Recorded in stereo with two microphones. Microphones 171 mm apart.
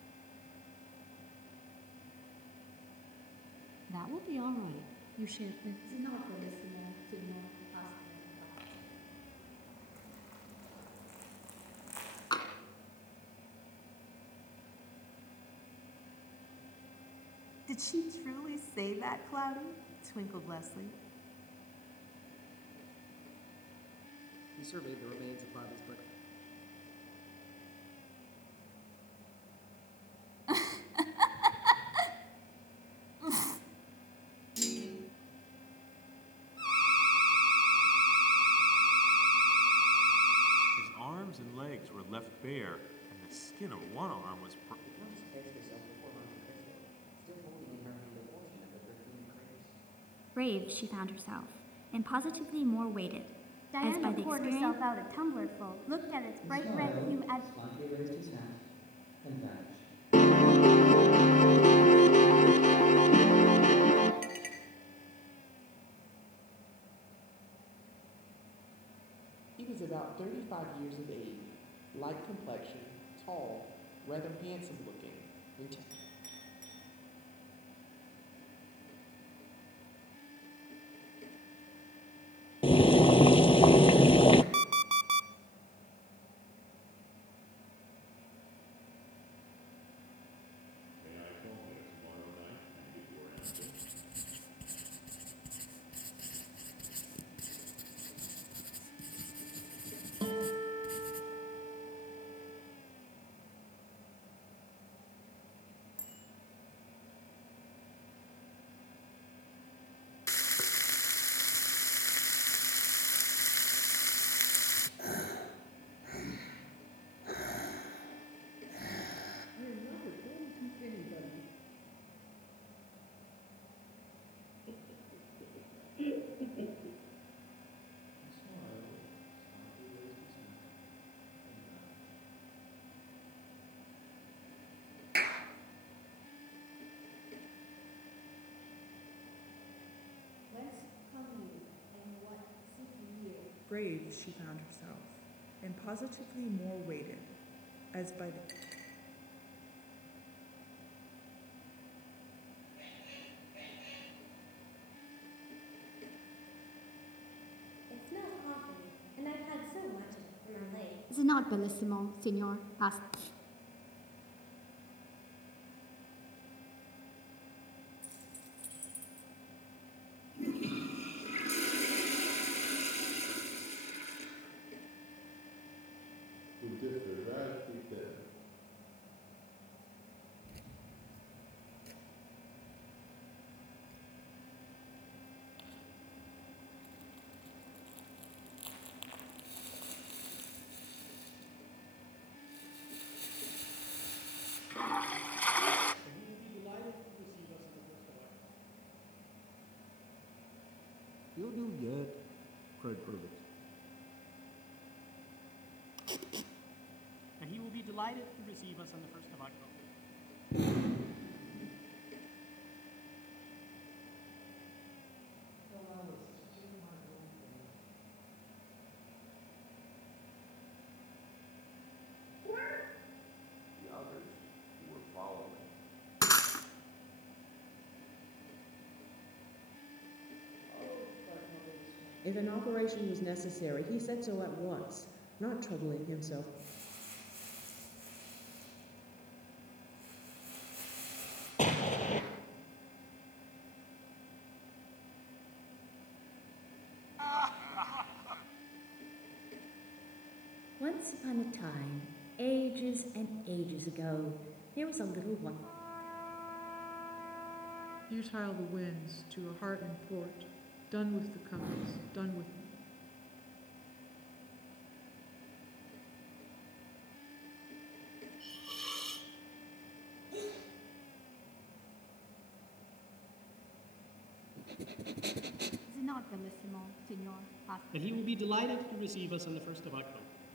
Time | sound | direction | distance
3.9 | a woman speaking | 20° right (ahead or behind) | 1.1 m
5.8 | a woman speaking | 55° right (ahead or behind) | 8 m
8.6 | crumpling | 15° left (ahead or behind) | 9 m
12.3 | tapping | 25° left (ahead or behind) | 2 m
17.7 | a woman speaking | 15° left (ahead or behind) | 1.3 m
24.6 | a man speaking | 25° left (ahead or behind) | 2 m
30.5 | a giggle | 20° right (ahead or behind) | 0.9 m
34.6 | a clunk | centre (ahead or behind) | 0.5 m
36.6 | an alarm | 25° left (ahead or behind) | 5.5 m
40.8 | a man speaking | centre (ahead or behind) | 1.2 m
44.9 | a man speaking | 25° right (ahead or behind) | 9 m
50.4 | a woman speaking | 10° right (ahead or behind) | 1.3 m
53.7 | a woman speaking | 15° right (ahead or behind) | 1.7 m
56.4 | a man speaking | 45° left (ahead or behind) | 9 m
60.1 | a piano | 45° left (ahead or behind) | 1.2 m
64.2 | a clink | 55° right (ahead or behind) | 3 m
69.6 | a woman speaking | 30° left (ahead or behind) | 4.5 m
75.9 | a clink | 50° right (ahead or behind) | 7.5 m
82.6 | boiling | 30° left (ahead or behind) | 0.6 m
84.5 | an alarm clock | 40° right (ahead or behind) | 0.5 m
91.0 | a man speaking | 70° right (ahead or behind) | 5 m
93.4 | writing | 55° left (ahead or behind) | 1.5 m
100.2 | a guitar | 30° right (ahead or behind) | 2.5 m
106.0 | a bicycle bell | 5° right (ahead or behind) | 6.5 m
110.3 | frying | 15° left (ahead or behind) | 0.5 m
115.0 | a gasp | 60° left (ahead or behind) | 2 m
119.6 | a man speaking | 60° left (ahead or behind) | 3.5 m
124.7 | laughter | 40° left (ahead or behind) | 2.0 m
128.2 | a man speaking | 65° left (ahead or behind) | 7.5 m
135.2 | a clap | 65° right (ahead or behind) | 2.5 m
140.5 | a woman speaking | 45° right (ahead or behind) | 7.5 m
143.7 | a woman speaking | 15° left (ahead or behind) | 2.5 m
148.5 | a clink | 70° right (ahead or behind) | 4 m
152.8 | a squeak | 60° left (ahead or behind) | 8.5 m
157.9 | a woman speaking | 45° left (ahead or behind) | 7 m
161.1 | a woman speaking | 25° left (ahead or behind) | 1.4 m
163.1 | writing | 45° left (ahead or behind) | 1.0 m
168.0 | keys jangling | 75° right (ahead or behind) | 4.5 m
170.3 | a toilet flushing | 40° left (ahead or behind) | 4 m
176.6 | a man speaking | 45° right (ahead or behind) | 7 m
180.4 | keys jangling | 65° right (ahead or behind) | 2 m
185.6 | crumpling | 30° left (ahead or behind) | 4 m
189.4 | crumpling | 70° left (ahead or behind) | 4.5 m
194.7 | a toilet flushing | 10° left (ahead or behind) | 0.7 m
196.0 | a man speaking | 35° right (ahead or behind) | 4 m
201.4 | a man speaking | 35° right (ahead or behind) | 1.3 m
206.0 | tape being pulled | 25° right (ahead or behind) | 0.9 m
207.4 | a man speaking | 10° left (ahead or behind) | 1.0 m
210.5 | an explosion | 75° left (ahead or behind) | 5 m
215.7 | a woman speaking | 25° left (ahead or behind) | 8.5 m
222.4 | a cat meowing | 65° left (ahead or behind) | 3.5 m
223.8 | a man speaking | 10° left (ahead or behind) | 8 m
226.2 | breaking glass | 20° left (ahead or behind) | 1.2 m
230.7 | a woman speaking | 50° left (ahead or behind) | 7.5 m
232.2 | a woman speaking | 20° left (ahead or behind) | 3 m
236.6 | crumpling | 30° right (ahead or behind) | 9.5 m
241.6 | an explosion | 45° left (ahead or behind) | 2 m
247.2 | laughter | 20° right (ahead or behind) | 1.1 m
250.8 | a woman speaking | 10° left (ahead or behind) | 3 m
255.6 | a trumpet | 10° left (ahead or behind) | 5 m
258.1 | a woman speaking | 5° left (ahead or behind) | 2.5 m
261.6 | an explosion | 10° right (ahead or behind) | 6.5 m
268.4 | a hiss | centre (ahead or behind) | 2.0 m
270.3 | a sneeze | 70° right (ahead or behind) | 4.5 m
274.6 | breathing | 75° right (ahead or behind) | 0.9 m
275.9 | a woman speaking | 5° left (ahead or behind) | 1.0 m
277.9 | a man speaking | 40° right (ahead or behind) | 1.9 m